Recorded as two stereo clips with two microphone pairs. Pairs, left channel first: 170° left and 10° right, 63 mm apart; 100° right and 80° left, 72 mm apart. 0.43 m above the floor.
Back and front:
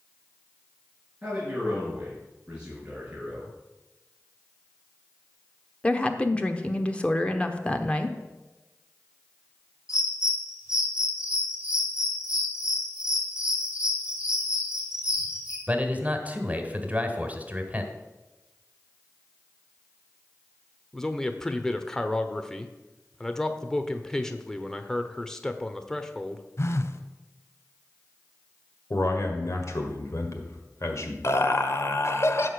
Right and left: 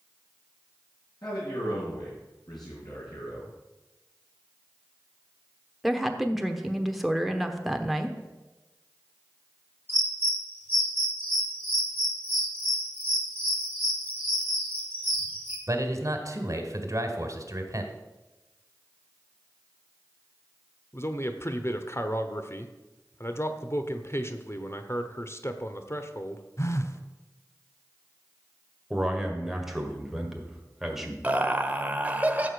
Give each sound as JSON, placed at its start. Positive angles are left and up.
{"t": 1.2, "sound": "a man speaking", "azimuth_deg": -80, "distance_m": 6.0}
{"t": 5.8, "sound": "a woman speaking", "azimuth_deg": 160, "distance_m": 1.0}
{"t": 9.9, "sound": "a bird", "azimuth_deg": 140, "distance_m": 5.0}
{"t": 15.7, "sound": "a man speaking", "azimuth_deg": 50, "distance_m": 1.6}
{"t": 20.9, "sound": "a man speaking", "azimuth_deg": -120, "distance_m": 0.9}
{"t": 26.6, "sound": "a phone buzzing", "azimuth_deg": -150, "distance_m": 0.7}
{"t": 28.9, "sound": "a man speaking", "azimuth_deg": 160, "distance_m": 1.8}
{"t": 31.2, "sound": "laughter", "azimuth_deg": 145, "distance_m": 1.3}